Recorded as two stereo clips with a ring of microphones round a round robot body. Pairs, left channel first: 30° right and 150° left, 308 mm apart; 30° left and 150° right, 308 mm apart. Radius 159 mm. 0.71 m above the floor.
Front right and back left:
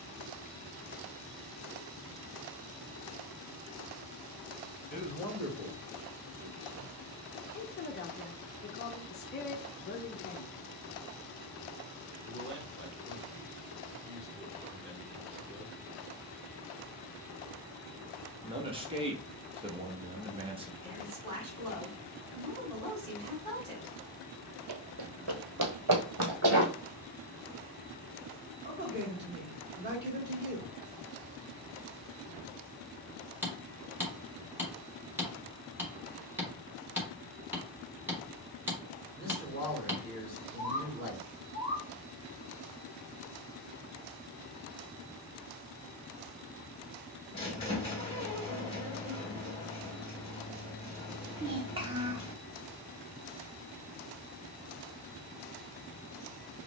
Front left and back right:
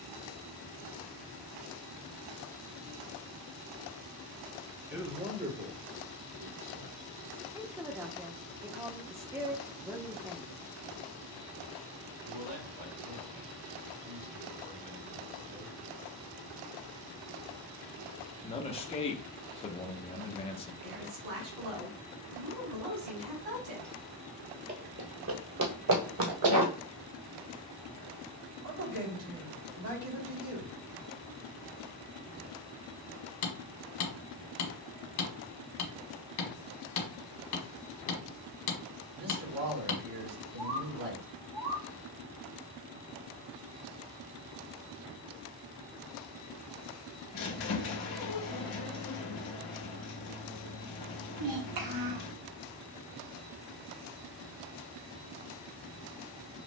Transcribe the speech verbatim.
It was wonderful. In Philadelphia, they call it the Spirit William Penn. Well, that's quite funny. None escape, said one of them, advancing. And a splash below. No one below seemed to have felt it. Uncle gave it to me, and I give it to you. Mister Waller appears in a new light.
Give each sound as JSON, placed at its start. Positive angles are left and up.
{"t": 4.9, "sound": "a man speaking", "azimuth_deg": -70, "distance_m": 1.3}
{"t": 7.5, "sound": "a woman speaking", "azimuth_deg": -70, "distance_m": 0.7}
{"t": 12.2, "sound": "a man speaking", "azimuth_deg": -155, "distance_m": 2.5}
{"t": 18.4, "sound": "a man speaking", "azimuth_deg": 90, "distance_m": 0.8}
{"t": 20.8, "sound": "a woman speaking", "azimuth_deg": -160, "distance_m": 2.5}
{"t": 24.7, "sound": "running footsteps", "azimuth_deg": 155, "distance_m": 0.9}
{"t": 28.6, "sound": "a man speaking", "azimuth_deg": -155, "distance_m": 2.5}
{"t": 33.4, "sound": "hammering", "azimuth_deg": 65, "distance_m": 1.4}
{"t": 39.1, "sound": "a man speaking", "azimuth_deg": -160, "distance_m": 3.0}
{"t": 40.6, "sound": "a bird", "azimuth_deg": -145, "distance_m": 2.5}
{"t": 47.3, "sound": "a squeak", "azimuth_deg": 45, "distance_m": 1.5}
{"t": 51.4, "sound": "a child speaking", "azimuth_deg": -135, "distance_m": 1.1}